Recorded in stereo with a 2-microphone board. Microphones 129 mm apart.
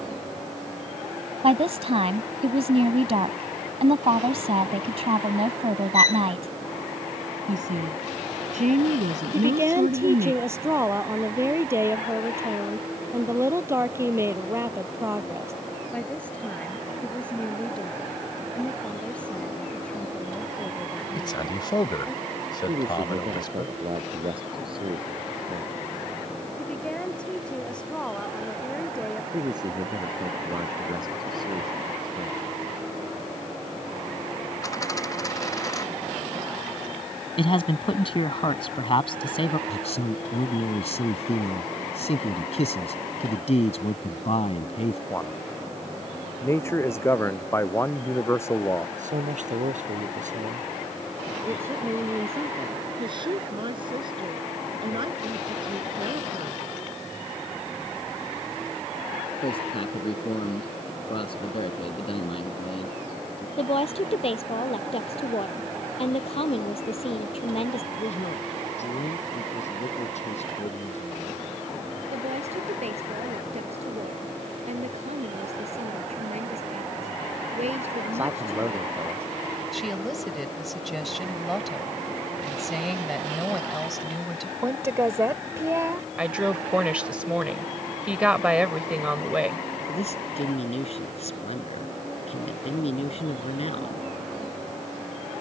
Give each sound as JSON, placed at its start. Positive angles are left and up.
{"t": 1.4, "sound": "a woman speaking", "side_deg": -50}
{"t": 5.9, "sound": "a violin", "side_deg": 35}
{"t": 7.5, "sound": "a woman speaking", "side_deg": -70}
{"t": 9.3, "sound": "a woman speaking", "side_deg": -20}
{"t": 15.9, "sound": "a woman speaking", "side_deg": 10}
{"t": 21.1, "sound": "a man speaking", "side_deg": 35}
{"t": 22.7, "sound": "a man speaking", "side_deg": -45}
{"t": 26.6, "sound": "a woman speaking", "side_deg": 10}
{"t": 29.3, "sound": "a man speaking", "side_deg": -35}
{"t": 34.6, "sound": "a dropped coin", "side_deg": 25}
{"t": 37.4, "sound": "a man speaking", "side_deg": 45}
{"t": 39.7, "sound": "a man speaking", "side_deg": 55}
{"t": 45.1, "sound": "a man speaking", "side_deg": 20}
{"t": 49.0, "sound": "a man speaking", "side_deg": -70}
{"t": 51.5, "sound": "a woman speaking", "side_deg": -20}
{"t": 53.0, "sound": "a woman speaking", "side_deg": -40}
{"t": 59.4, "sound": "a man speaking", "side_deg": 45}
{"t": 63.6, "sound": "a woman speaking", "side_deg": 50}
{"t": 67.9, "sound": "a man speaking", "side_deg": 60}
{"t": 72.1, "sound": "a woman speaking", "side_deg": -60}
{"t": 78.1, "sound": "a man speaking", "side_deg": -20}
{"t": 79.7, "sound": "a woman speaking", "side_deg": 0}
{"t": 84.6, "sound": "a woman speaking", "side_deg": -20}
{"t": 86.2, "sound": "a woman speaking", "side_deg": -10}
{"t": 89.9, "sound": "a man speaking", "side_deg": 55}